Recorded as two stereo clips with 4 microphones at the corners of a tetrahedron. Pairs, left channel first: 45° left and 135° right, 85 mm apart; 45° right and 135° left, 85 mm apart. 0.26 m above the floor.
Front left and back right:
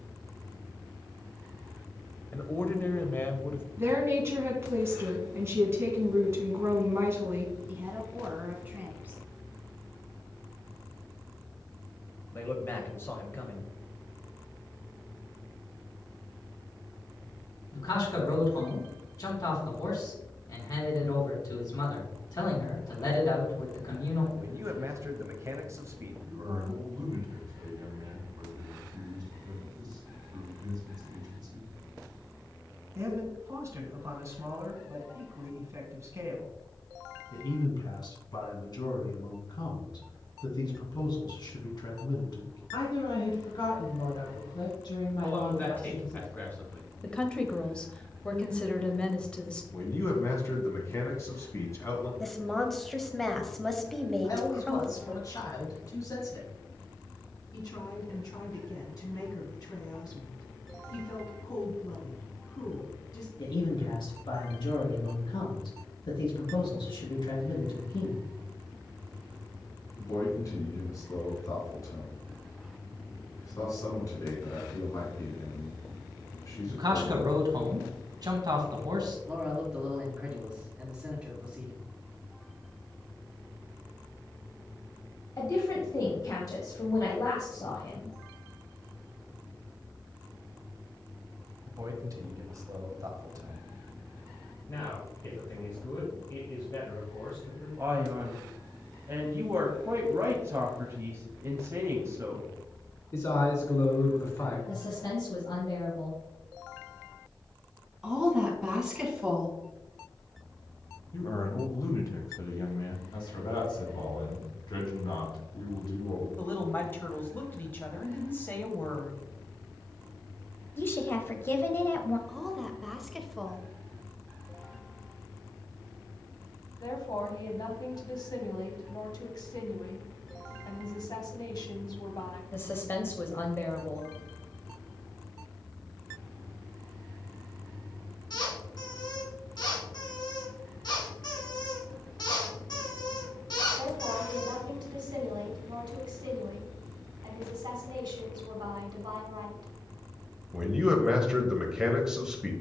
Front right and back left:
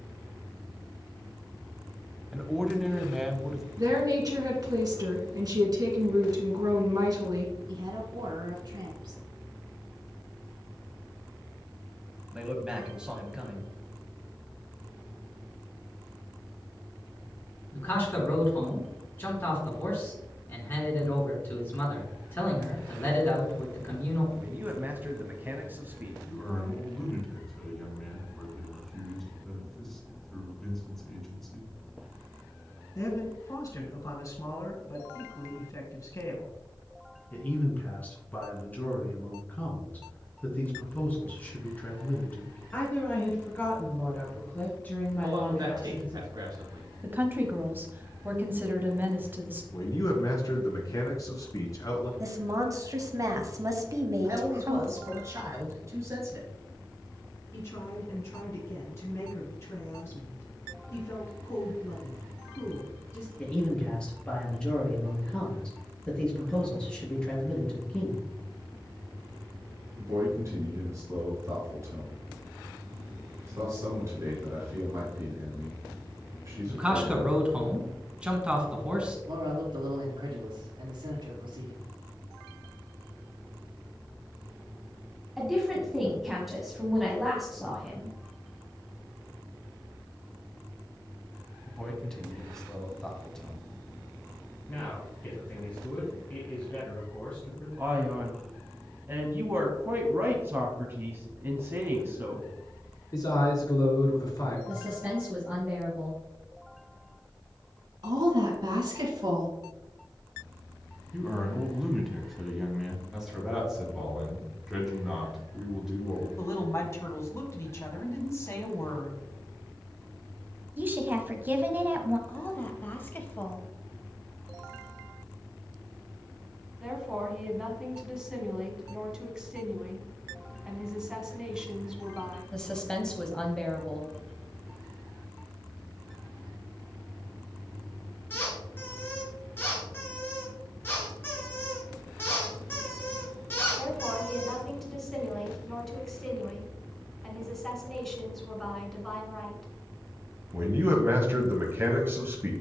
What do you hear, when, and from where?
2.3 s a man speaking: 55° left, 1.0 m
3.8 s a woman speaking: 170° left, 2.5 m
7.7 s a woman speaking: 160° left, 2.5 m
12.3 s a man speaking: 65° left, 1.7 m
17.7 s a man speaking: 15° left, 3.5 m
24.4 s a man speaking: 170° right, 1.4 m
26.3 s a man speaking: 130° right, 3 m
33.0 s a man speaking: 90° right, 3 m
37.3 s a man speaking: 25° left, 2.5 m
42.7 s a woman speaking: 25° left, 3.5 m
45.2 s a man speaking: 110° left, 3.5 m
47.0 s a woman speaking: 110° left, 1.2 m
49.7 s a man speaking: 5° right, 2.5 m
52.2 s a woman speaking: 130° left, 1.3 m
54.2 s a man speaking: 85° left, 3.5 m
57.5 s a woman speaking: 10° left, 2.5 m
63.4 s a man speaking: 35° left, 4 m
70.0 s a man speaking: 85° left, 3.5 m
76.7 s a man speaking: 150° right, 2.0 m
79.3 s a man speaking: 145° left, 4.5 m
85.4 s a woman speaking: 50° left, 1.6 m
91.7 s a man speaking: 125° right, 1.8 m
94.7 s a man speaking: 20° left, 2 m
97.8 s a man speaking: straight behind, 1.5 m
103.1 s a man speaking: 5° right, 3 m
104.7 s a woman speaking: 70° left, 4 m
108.0 s a woman speaking: 145° left, 3.5 m
111.1 s a man speaking: 50° left, 1.4 m
113.1 s a man speaking: 50° left, 4 m
116.4 s a woman speaking: 5° right, 1.7 m
120.8 s a woman speaking: 85° left, 1.1 m
122.3 s a woman speaking: 50° right, 0.9 m
126.8 s a woman speaking: 55° left, 1.9 m
132.5 s a woman speaking: 30° left, 1.3 m
138.3 s a squeak: 20° left, 2.5 m
143.8 s a woman speaking: 130° right, 2.5 m
150.5 s a man speaking: 150° left, 1.6 m